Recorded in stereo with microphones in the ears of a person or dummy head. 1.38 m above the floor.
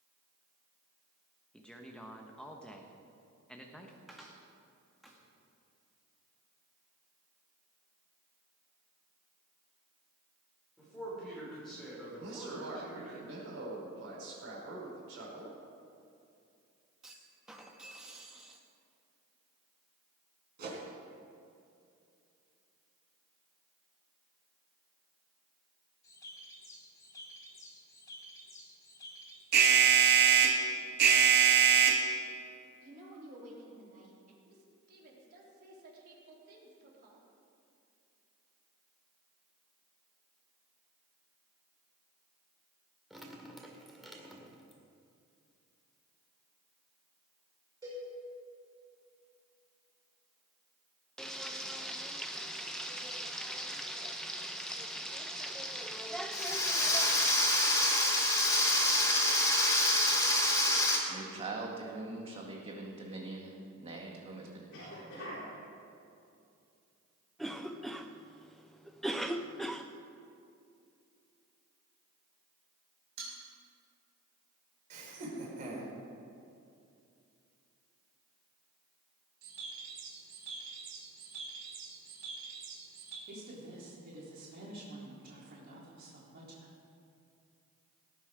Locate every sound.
1.5 s a man speaking: 5° left (ahead or behind), 1.1 m
4.1 s a cupboard door: centre (ahead or behind), 1.8 m
10.8 s a man speaking: centre (ahead or behind), 5.5 m
12.2 s a man speaking: 75° right (ahead or behind), 5 m
17.0 s a clunk: centre (ahead or behind), 1.4 m
20.6 s a whoosh: 55° right (ahead or behind), 4 m
26.0 s a bird: 20° left (ahead or behind), 3 m
29.5 s an alarm: 50° right (ahead or behind), 1.3 m
32.8 s a woman speaking: 45° right (ahead or behind), 5.5 m
34.5 s a woman speaking: 60° right (ahead or behind), 3.5 m
43.1 s dripping: 5° left (ahead or behind), 1.8 m
47.8 s a cowbell: 20° right (ahead or behind), 5.5 m
51.2 s frying: centre (ahead or behind), 0.5 m
56.3 s a drill: 20° left (ahead or behind), 3 m
61.1 s a man speaking: 30° right (ahead or behind), 2.0 m
64.7 s a cough: 80° left, 3.5 m
67.4 s a cough: 5° right (ahead or behind), 0.7 m
73.2 s a bell: 55° right (ahead or behind), 5.5 m
74.9 s laughter: 45° right (ahead or behind), 4 m
79.4 s a bird: 75° right (ahead or behind), 3.5 m
83.3 s a woman speaking: 50° right (ahead or behind), 3.5 m